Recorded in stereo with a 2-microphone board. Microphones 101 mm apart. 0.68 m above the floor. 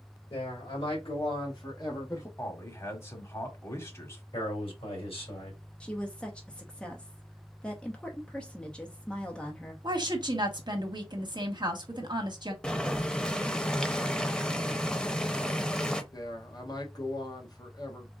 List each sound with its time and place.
0.3 s a man speaking: 65° left (ahead or behind), 2.5 m; by 2.3 s 25° left (ahead or behind), 1.1 m
2.4 s a man speaking: 25° left (ahead or behind), 1.5 m
4.3 s a man speaking: 65° left (ahead or behind), 2.5 m
5.8 s a woman speaking: 10° left (ahead or behind), 0.9 m
9.8 s a woman speaking: 45° right (ahead or behind), 1.2 m
12.6 s boiling: 10° left (ahead or behind), 0.6 m
16.1 s a man speaking: 40° left (ahead or behind), 0.9 m